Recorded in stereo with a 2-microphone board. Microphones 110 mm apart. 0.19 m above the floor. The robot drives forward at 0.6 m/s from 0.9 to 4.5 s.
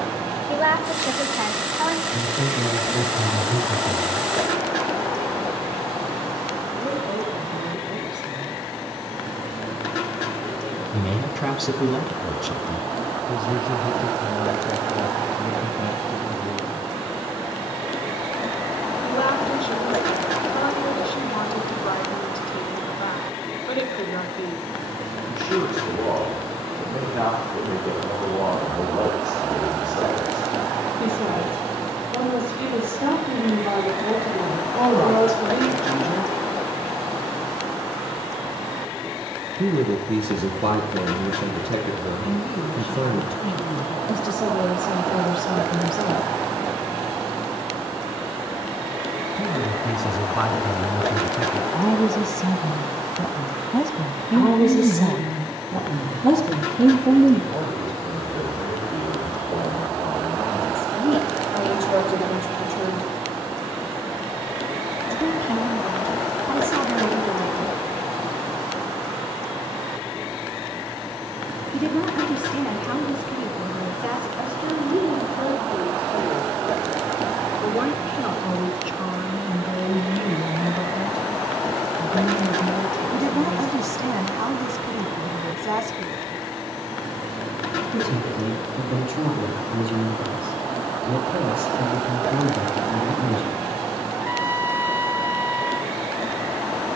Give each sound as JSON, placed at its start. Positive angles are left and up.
{"t": 0.5, "sound": "a woman speaking", "side_deg": -20, "distance_m": 1.2}
{"t": 2.1, "sound": "a man speaking", "side_deg": -25, "distance_m": 6.0}
{"t": 6.8, "sound": "a woman speaking", "side_deg": -40, "distance_m": 3.0}
{"t": 10.9, "sound": "a man speaking", "side_deg": 0, "distance_m": 1.6}
{"t": 13.3, "sound": "a man speaking", "side_deg": -45, "distance_m": 4.0}
{"t": 19.0, "sound": "a woman speaking", "side_deg": 50, "distance_m": 2.5}
{"t": 25.3, "sound": "a man speaking", "side_deg": -40, "distance_m": 6.5}
{"t": 31.0, "sound": "a woman speaking", "side_deg": -55, "distance_m": 5.0}
{"t": 34.8, "sound": "a woman speaking", "side_deg": -70, "distance_m": 5.5}
{"t": 39.6, "sound": "a man speaking", "side_deg": -65, "distance_m": 2.5}
{"t": 42.2, "sound": "a woman speaking", "side_deg": 55, "distance_m": 2.5}
{"t": 44.1, "sound": "a woman speaking", "side_deg": -45, "distance_m": 5.0}
{"t": 49.4, "sound": "a man speaking", "side_deg": 0, "distance_m": 1.7}
{"t": 51.7, "sound": "a woman speaking", "side_deg": 5, "distance_m": 1.0}
{"t": 54.3, "sound": "a woman speaking", "side_deg": -30, "distance_m": 6.5}
{"t": 57.5, "sound": "a man speaking", "side_deg": -70, "distance_m": 9.5}
{"t": 60.8, "sound": "a woman speaking", "side_deg": -65, "distance_m": 6.0}
{"t": 65.1, "sound": "a woman speaking", "side_deg": -20, "distance_m": 2.0}
{"t": 71.7, "sound": "a woman speaking", "side_deg": -10, "distance_m": 2.5}
{"t": 74.4, "sound": "a woman speaking", "side_deg": -50, "distance_m": 3.5}
{"t": 77.6, "sound": "a woman speaking", "side_deg": -10, "distance_m": 2.0}
{"t": 83.1, "sound": "a woman speaking", "side_deg": -30, "distance_m": 1.3}
{"t": 87.8, "sound": "a man speaking", "side_deg": -60, "distance_m": 4.5}
{"t": 94.1, "sound": "a trumpet", "side_deg": -20, "distance_m": 0.9}